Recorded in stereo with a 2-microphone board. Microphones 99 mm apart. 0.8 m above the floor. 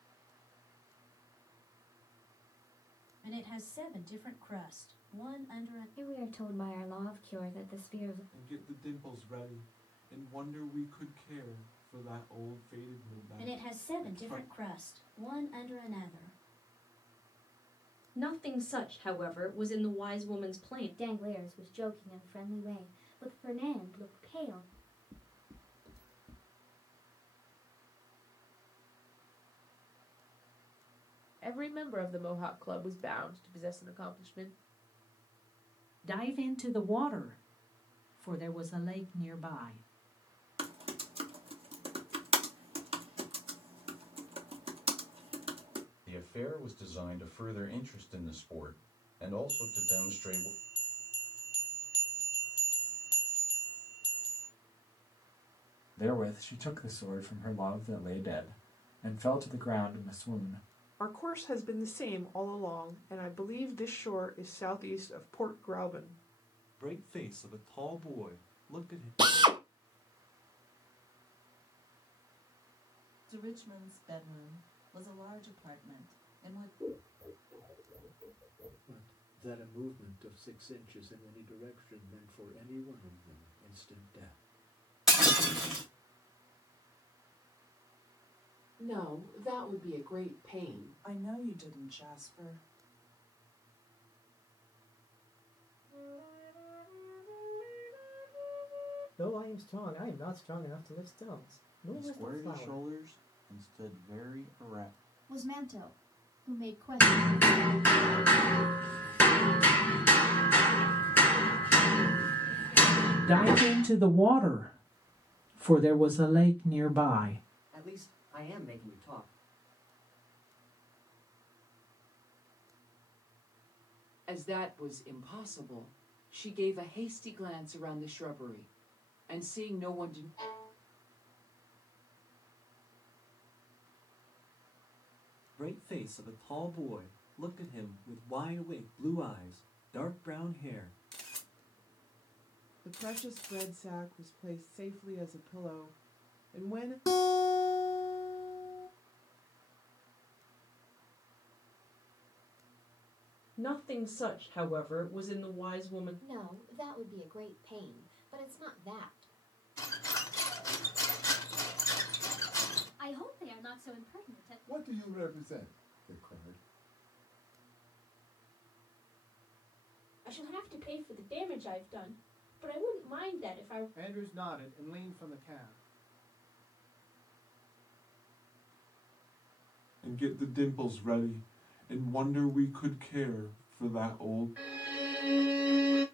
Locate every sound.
3.2 s a woman speaking: 30° right (ahead or behind), 1.7 m
6.0 s a woman speaking: 20° left (ahead or behind), 1.0 m
8.3 s a man speaking: 5° right (ahead or behind), 3 m
13.4 s a woman speaking: 10° left (ahead or behind), 3 m
18.1 s a woman speaking: 10° left (ahead or behind), 1.2 m
21.0 s a woman speaking: centre (ahead or behind), 1.0 m
24.7 s footsteps: 15° right (ahead or behind), 0.8 m; by 26.4 s 40° right (ahead or behind), 1.5 m
31.4 s a woman speaking: 5° left (ahead or behind), 0.5 m
36.0 s a woman speaking: 5° right (ahead or behind), 0.9 m
40.6 s typing on a keyboard: 75° right (ahead or behind), 0.6 m
46.1 s a man speaking: 15° right (ahead or behind), 3 m
49.5 s a bell: 50° left (ahead or behind), 0.7 m
56.0 s a man speaking: 35° left (ahead or behind), 1.0 m
61.0 s a woman speaking: 30° left (ahead or behind), 0.7 m
66.8 s a man speaking: 10° left (ahead or behind), 0.9 m
69.2 s a drill: 50° right (ahead or behind), 0.5 m
73.3 s a woman speaking: 40° right (ahead or behind), 1.4 m
76.8 s scissors: 20° right (ahead or behind), 1.0 m
78.9 s a man speaking: 15° right (ahead or behind), 1.3 m
85.1 s breaking glass: 5° right (ahead or behind), 2 m
88.8 s a woman speaking: 20° right (ahead or behind), 2.0 m
91.0 s a woman speaking: 5° right (ahead or behind), 2.5 m
95.9 s a flute: 15° right (ahead or behind), 3 m
99.2 s a man speaking: 45° left (ahead or behind), 0.6 m
101.9 s a man speaking: 35° right (ahead or behind), 0.8 m
105.3 s a woman speaking: 30° right (ahead or behind), 1.9 m
107.0 s hammering: 15° left (ahead or behind), 2 m
113.2 s a woman speaking: 15° right (ahead or behind), 0.9 m
117.7 s a man speaking: centre (ahead or behind), 2.5 m
124.3 s a woman speaking: 15° right (ahead or behind), 2 m
130.4 s a violin: 35° left (ahead or behind), 1.0 m
135.6 s a man speaking: 25° left (ahead or behind), 1.3 m
141.1 s a camera shutter: 5° left (ahead or behind), 1.2 m
142.8 s a woman speaking: 5° left (ahead or behind), 0.5 m
147.1 s a guitar: 35° left (ahead or behind), 0.6 m
153.6 s a woman speaking: 30° left (ahead or behind), 0.9 m
156.2 s a woman speaking: 55° right (ahead or behind), 1.0 m
159.8 s a squeak: 35° left (ahead or behind), 0.5 m
163.0 s a woman speaking: centre (ahead or behind), 2 m
164.7 s a man speaking: 25° right (ahead or behind), 1.4 m
170.2 s a woman speaking: 15° right (ahead or behind), 2.5 m
173.9 s a man speaking: 20° right (ahead or behind), 0.9 m
180.0 s a man speaking: 15° left (ahead or behind), 1.4 m
184.6 s a violin: 15° right (ahead or behind), 1.3 m